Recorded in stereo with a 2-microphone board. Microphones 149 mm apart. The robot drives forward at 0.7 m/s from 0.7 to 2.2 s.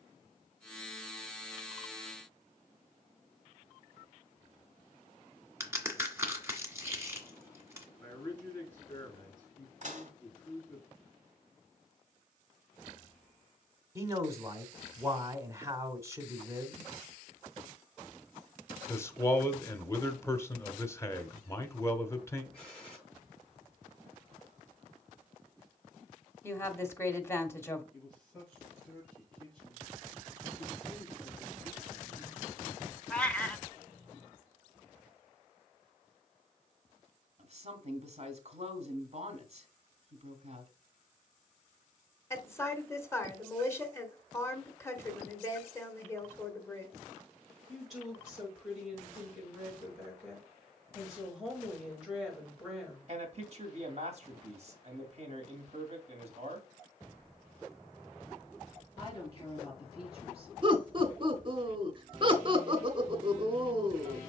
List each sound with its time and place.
5.6 s a crack: 20° right (ahead or behind), 1.7 m
8.0 s a man speaking: 20° left (ahead or behind), 3.5 m
9.8 s dishes clattering: 55° right (ahead or behind), 1.4 m
13.9 s a man speaking: 20° right (ahead or behind), 1.0 m
18.9 s a man speaking: 20° left (ahead or behind), 0.8 m
22.5 s a gunshot: 5° left (ahead or behind), 5.5 m
26.4 s a woman speaking: 15° left (ahead or behind), 1.1 m
27.9 s a man speaking: 5° left (ahead or behind), 5 m
33.1 s a cat meowing: 10° left (ahead or behind), 0.8 m
37.4 s a woman speaking: 45° right (ahead or behind), 1.8 m
42.3 s a woman speaking: 20° left (ahead or behind), 1.2 m
47.7 s a woman speaking: 5° right (ahead or behind), 5.5 m
53.1 s a man speaking: 45° right (ahead or behind), 2.5 m
59.0 s a woman speaking: 20° left (ahead or behind), 2.5 m
60.6 s laughter: 35° right (ahead or behind), 1.0 m